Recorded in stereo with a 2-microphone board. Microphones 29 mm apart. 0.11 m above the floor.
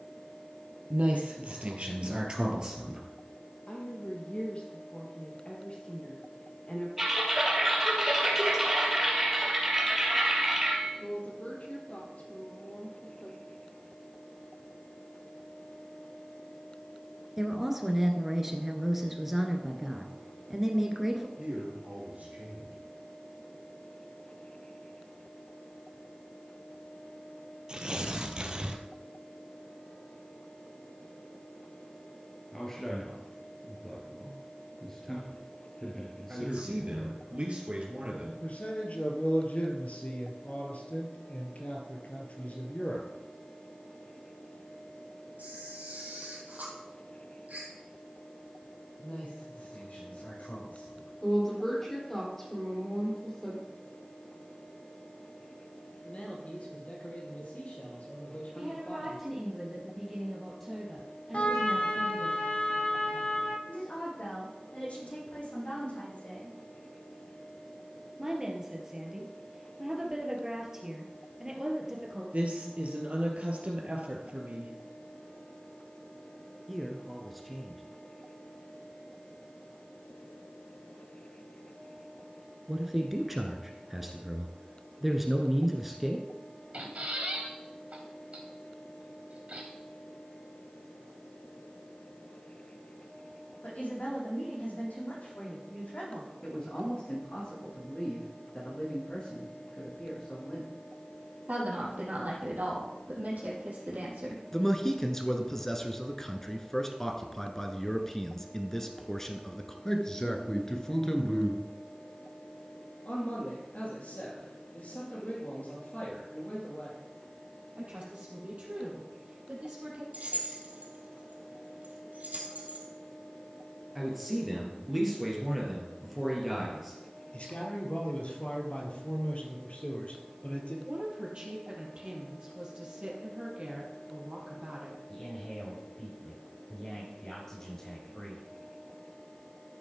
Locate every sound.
0.9 s a man speaking: 60° right (ahead or behind), 2.5 m; by 3.1 s 15° right (ahead or behind), 1.8 m
3.7 s a woman speaking: 40° left (ahead or behind), 1.9 m
7.0 s typing on a keyboard: 15° right (ahead or behind), 3 m
11.0 s a woman speaking: 55° left (ahead or behind), 2.5 m
17.4 s a woman speaking: 10° right (ahead or behind), 1.4 m
21.4 s a man speaking: 75° right (ahead or behind), 4.5 m
27.7 s tearing paper: 30° right (ahead or behind), 1.0 m
32.5 s a man speaking: 10° left (ahead or behind), 2 m
36.3 s a man speaking: 45° right (ahead or behind), 2.5 m
38.4 s a man speaking: 55° left (ahead or behind), 2 m
45.4 s a camera shutter: 70° right (ahead or behind), 2.5 m
49.0 s a man speaking: 70° left (ahead or behind), 5.5 m
51.2 s a woman speaking: 15° left (ahead or behind), 4.5 m
56.0 s a man speaking: 55° left (ahead or behind), 4 m
58.5 s a woman speaking: centre (ahead or behind), 3 m
61.3 s a trumpet: 45° left (ahead or behind), 0.9 m
63.7 s a woman speaking: 50° left (ahead or behind), 5 m
68.2 s a woman speaking: 20° right (ahead or behind), 2 m
72.3 s a woman speaking: 50° right (ahead or behind), 2 m
76.7 s a man speaking: centre (ahead or behind), 1.2 m
82.7 s a man speaking: 5° right (ahead or behind), 1.1 m
86.7 s a squeak: 45° right (ahead or behind), 3 m
93.6 s a woman speaking: 70° left (ahead or behind), 4.5 m
96.4 s a man speaking: 40° left (ahead or behind), 6 m
101.5 s a woman speaking: 65° right (ahead or behind), 4 m
104.5 s a man speaking: 10° left (ahead or behind), 1.1 m
109.8 s a man speaking: 20° left (ahead or behind), 1.3 m
113.0 s a man speaking: 60° left (ahead or behind), 3 m
117.8 s a woman speaking: 50° right (ahead or behind), 3.5 m
120.1 s keys jangling: 60° right (ahead or behind), 1.8 m
124.0 s a man speaking: centre (ahead or behind), 2.5 m
127.3 s a man speaking: 45° left (ahead or behind), 2.5 m
130.8 s a woman speaking: 40° right (ahead or behind), 3 m
135.1 s a man speaking: 15° left (ahead or behind), 4.5 m